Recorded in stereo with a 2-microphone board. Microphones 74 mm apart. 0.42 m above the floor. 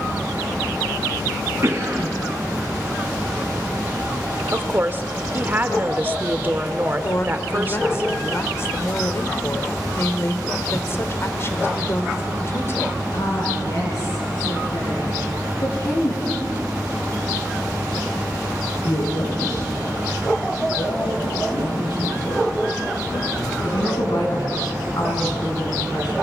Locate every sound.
1.6 s a cough: 40° right (ahead or behind), 3.5 m
4.5 s a woman speaking: 25° right (ahead or behind), 0.8 m
7.0 s a woman speaking: 40° left (ahead or behind), 1.2 m
13.1 s a woman speaking: 60° left (ahead or behind), 5 m
18.8 s a man speaking: 80° left, 8.5 m
23.6 s a woman speaking: 75° left (ahead or behind), 4.5 m